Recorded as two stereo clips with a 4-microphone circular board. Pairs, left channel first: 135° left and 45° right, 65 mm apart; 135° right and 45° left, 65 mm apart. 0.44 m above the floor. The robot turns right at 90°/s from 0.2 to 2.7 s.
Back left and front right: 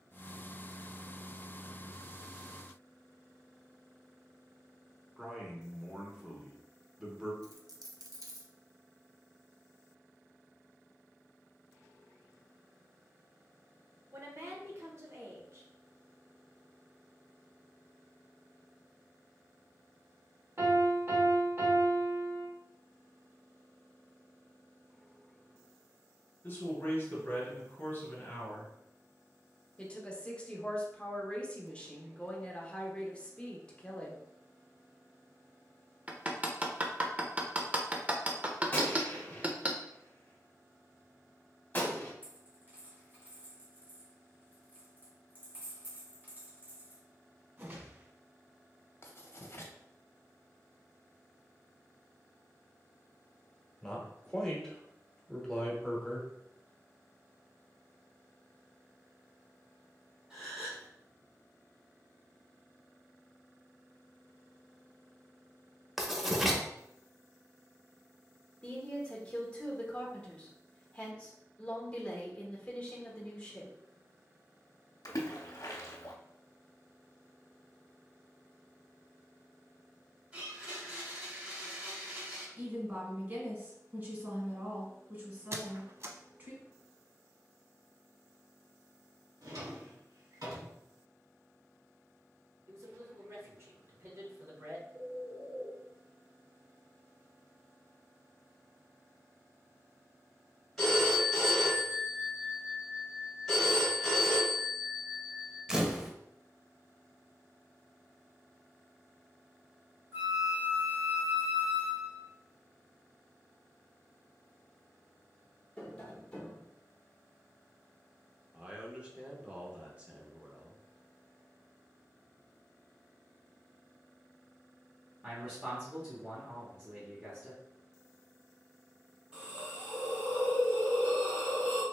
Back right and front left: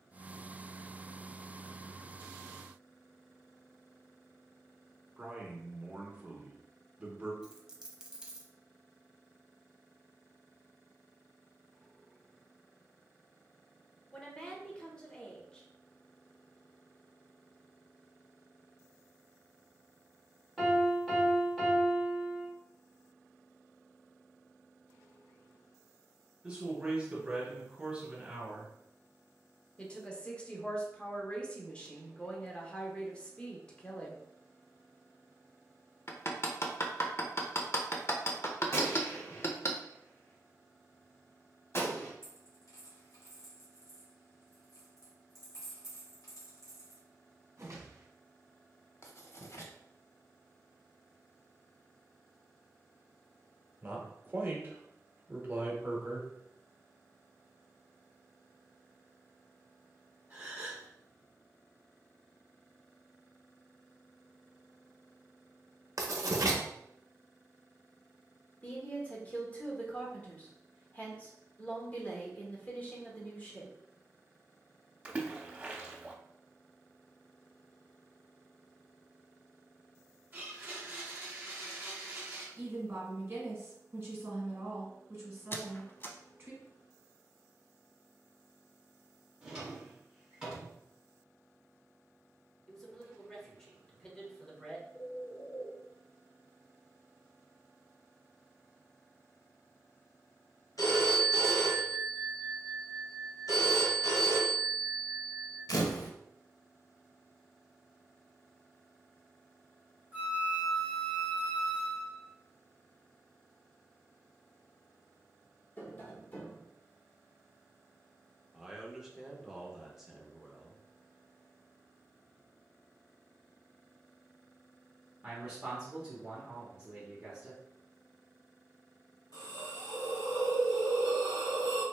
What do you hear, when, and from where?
5.2 s a man speaking: 15° left, 0.9 m
7.4 s a dropped coin: 35° right, 0.6 m
14.1 s a woman speaking: 65° right, 1.0 m
20.6 s a piano: 50° right, 1.6 m
26.4 s a man speaking: 105° left, 1.7 m
29.8 s a woman speaking: straight behind, 0.7 m
36.1 s hammering: 105° right, 0.5 m
38.7 s a gunshot: 170° right, 1.2 m
42.2 s a dropped coin: 105° right, 1.8 m
47.6 s a whoosh: 10° left, 1.4 m
49.0 s writing: 175° right, 0.7 m
53.8 s a man speaking: 65° left, 1.0 m
60.3 s a gasp: 15° left, 1.4 m
66.0 s writing: 40° left, 0.7 m
68.6 s a woman speaking: 175° right, 1.1 m
75.0 s a splash: 115° left, 0.7 m
80.3 s a blender: 10° left, 1.6 m
82.6 s a woman speaking: 5° left, 1.9 m
85.5 s a squeak: 85° right, 0.6 m
89.4 s a drawer: 35° right, 2.0 m
92.7 s a man speaking: 55° right, 1.2 m
94.9 s a bird: 65° right, 1.0 m
100.8 s a phone ringing: 140° right, 1.3 m
105.7 s a camera shutter: 125° right, 0.5 m
110.1 s a flute: 15° right, 1.3 m
115.8 s tapping: 165° right, 1.0 m
118.5 s a man speaking: 30° right, 0.7 m
125.2 s a man speaking: 10° right, 1.1 m
129.3 s a hiss: 120° right, 1.7 m